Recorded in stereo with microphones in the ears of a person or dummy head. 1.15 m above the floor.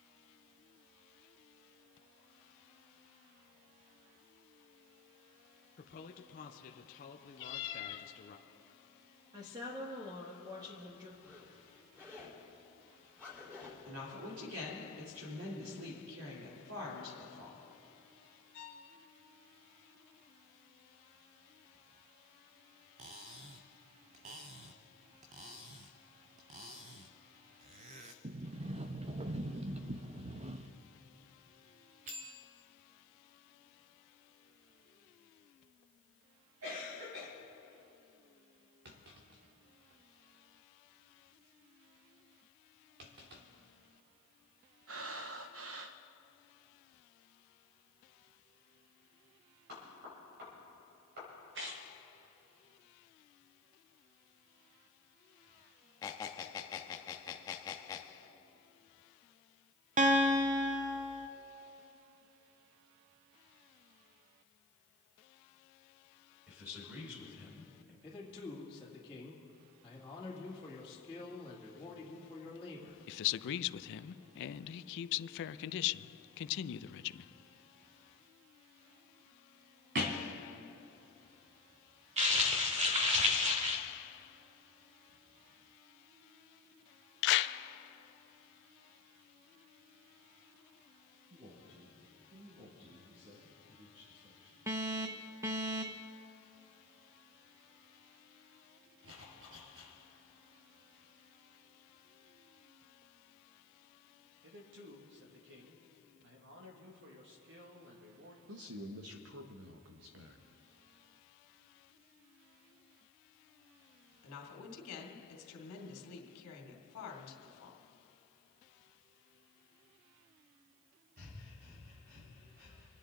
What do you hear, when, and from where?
5.8 s a woman speaking: 35° left (ahead or behind), 0.7 m
7.4 s a cat meowing: 20° left (ahead or behind), 0.8 m
9.3 s a woman speaking: 25° right (ahead or behind), 1.6 m
11.2 s a zipper: 15° right (ahead or behind), 4 m
13.8 s a woman speaking: 80° right, 3.5 m
18.5 s a violin: 50° left (ahead or behind), 2 m
23.0 s cutlery clinking: 45° right (ahead or behind), 0.5 m
28.2 s a sliding door: 35° right (ahead or behind), 0.6 m
32.1 s a bell: 40° right (ahead or behind), 1.0 m
36.6 s a cough: 75° right (ahead or behind), 6 m
38.9 s a clunk: 60° right (ahead or behind), 1.3 m
44.9 s breathing: 75° right (ahead or behind), 0.7 m
49.7 s knocking: 60° right (ahead or behind), 5.5 m
51.5 s tearing paper: 65° right (ahead or behind), 1.3 m
56.0 s a squeak: 10° left (ahead or behind), 0.8 m
60.0 s a guitar: 40° right (ahead or behind), 0.9 m
66.5 s a man speaking: 25° right (ahead or behind), 4.5 m
68.0 s a man speaking: 10° left (ahead or behind), 2.5 m
73.1 s a man speaking: 65° left (ahead or behind), 0.6 m
80.0 s a thud: 60° right (ahead or behind), 1.7 m
82.2 s crumpling: 35° right (ahead or behind), 1.5 m
87.2 s a clap: 50° left (ahead or behind), 0.5 m
91.3 s a man speaking: 40° right (ahead or behind), 2 m
94.7 s an alarm: 20° right (ahead or behind), 0.5 m
99.0 s a zipper: 75° right (ahead or behind), 4 m
104.4 s a man speaking: 65° right (ahead or behind), 1.9 m
108.5 s a man speaking: 75° right (ahead or behind), 1.1 m
114.2 s a woman speaking: 85° left, 3 m
121.2 s breathing: 60° right (ahead or behind), 3.5 m